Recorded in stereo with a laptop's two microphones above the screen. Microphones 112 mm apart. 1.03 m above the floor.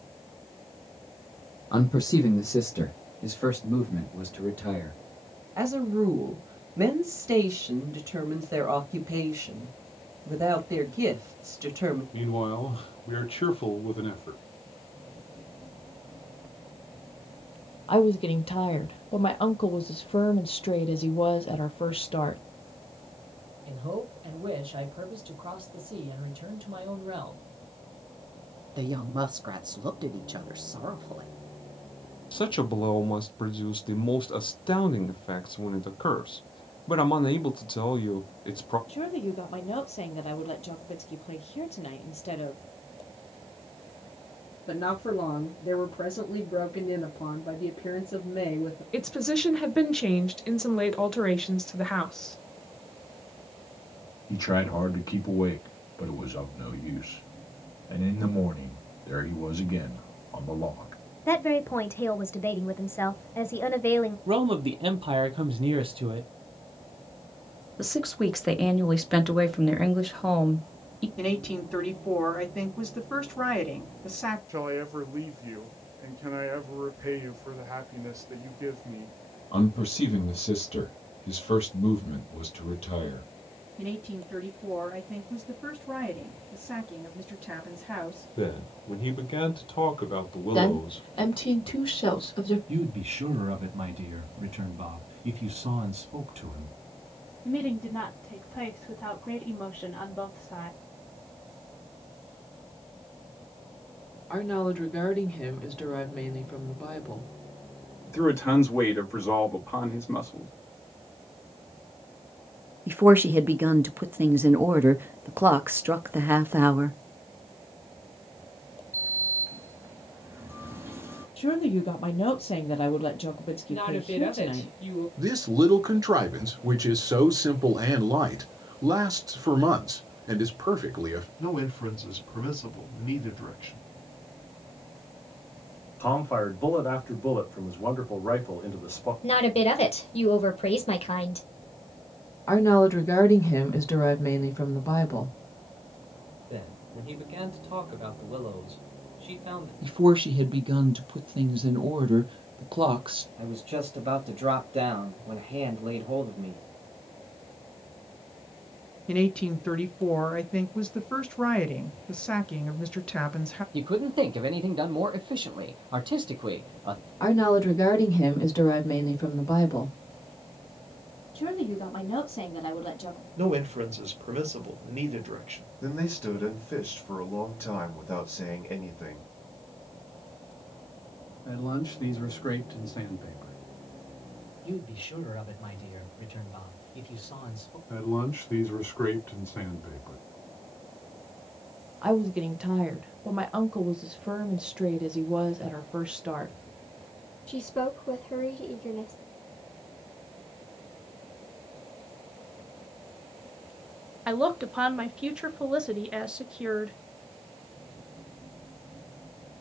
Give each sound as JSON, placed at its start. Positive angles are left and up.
{"t": 1.7, "sound": "a man speaking", "side_deg": 40, "distance_m": 0.6}
{"t": 5.6, "sound": "a woman speaking", "side_deg": -25, "distance_m": 1.3}
{"t": 12.1, "sound": "a man speaking", "side_deg": 55, "distance_m": 0.9}
{"t": 17.9, "sound": "a woman speaking", "side_deg": 55, "distance_m": 0.9}
{"t": 23.6, "sound": "a man speaking", "side_deg": -50, "distance_m": 1.3}
{"t": 28.8, "sound": "a woman speaking", "side_deg": -40, "distance_m": 0.8}
{"t": 32.3, "sound": "a man speaking", "side_deg": 45, "distance_m": 0.6}
{"t": 38.9, "sound": "a woman speaking", "side_deg": 70, "distance_m": 0.9}
{"t": 44.7, "sound": "a woman speaking", "side_deg": 45, "distance_m": 1.2}
{"t": 48.9, "sound": "a woman speaking", "side_deg": 5, "distance_m": 0.7}
{"t": 54.3, "sound": "a man speaking", "side_deg": 35, "distance_m": 1.8}
{"t": 61.3, "sound": "a woman speaking", "side_deg": 20, "distance_m": 0.5}
{"t": 64.3, "sound": "a man speaking", "side_deg": -55, "distance_m": 0.8}
{"t": 67.8, "sound": "a woman speaking", "side_deg": 0, "distance_m": 1.3}
{"t": 71.2, "sound": "a woman speaking", "side_deg": 10, "distance_m": 2.5}
{"t": 74.5, "sound": "a man speaking", "side_deg": -30, "distance_m": 1.2}
{"t": 79.5, "sound": "a man speaking", "side_deg": 65, "distance_m": 1.5}
{"t": 83.8, "sound": "a woman speaking", "side_deg": -5, "distance_m": 2.0}
{"t": 88.4, "sound": "a man speaking", "side_deg": 50, "distance_m": 0.9}
{"t": 90.5, "sound": "a woman speaking", "side_deg": 50, "distance_m": 1.7}
{"t": 92.7, "sound": "a man speaking", "side_deg": -70, "distance_m": 1.6}
{"t": 97.5, "sound": "a woman speaking", "side_deg": 10, "distance_m": 1.4}
{"t": 104.3, "sound": "a woman speaking", "side_deg": 10, "distance_m": 1.7}
{"t": 108.1, "sound": "a man speaking", "side_deg": 25, "distance_m": 1.9}
{"t": 112.9, "sound": "a woman speaking", "side_deg": -20, "distance_m": 0.7}
{"t": 118.9, "sound": "a sliding door", "side_deg": -20, "distance_m": 0.9}
{"t": 121.4, "sound": "a woman speaking", "side_deg": 60, "distance_m": 0.6}
{"t": 123.7, "sound": "a woman speaking", "side_deg": 85, "distance_m": 1.1}
{"t": 125.2, "sound": "a man speaking", "side_deg": -35, "distance_m": 1.1}
{"t": 131.4, "sound": "a man speaking", "side_deg": 45, "distance_m": 3.0}
{"t": 136.0, "sound": "a man speaking", "side_deg": 20, "distance_m": 2.0}
{"t": 139.2, "sound": "a woman speaking", "side_deg": 65, "distance_m": 1.0}
{"t": 142.5, "sound": "a woman speaking", "side_deg": 25, "distance_m": 1.2}
{"t": 146.5, "sound": "a man speaking", "side_deg": -60, "distance_m": 1.5}
{"t": 149.8, "sound": "a woman speaking", "side_deg": -50, "distance_m": 0.7}
{"t": 153.4, "sound": "a man speaking", "side_deg": -60, "distance_m": 1.3}
{"t": 159.1, "sound": "a woman speaking", "side_deg": 10, "distance_m": 0.9}
{"t": 163.7, "sound": "a man speaking", "side_deg": -45, "distance_m": 0.9}
{"t": 167.2, "sound": "a woman speaking", "side_deg": 30, "distance_m": 1.5}
{"t": 171.3, "sound": "a woman speaking", "side_deg": 55, "distance_m": 2.5}
{"t": 173.4, "sound": "a man speaking", "side_deg": -80, "distance_m": 1.2}
{"t": 175.8, "sound": "a man speaking", "side_deg": 20, "distance_m": 1.2}
{"t": 181.4, "sound": "a man speaking", "side_deg": 35, "distance_m": 1.6}
{"t": 184.6, "sound": "a man speaking", "side_deg": 50, "distance_m": 2.0}
{"t": 187.9, "sound": "a man speaking", "side_deg": 20, "distance_m": 2.5}
{"t": 192.0, "sound": "a woman speaking", "side_deg": -5, "distance_m": 0.7}
{"t": 197.5, "sound": "a woman speaking", "side_deg": 5, "distance_m": 2.5}
{"t": 204.3, "sound": "a woman speaking", "side_deg": -10, "distance_m": 0.8}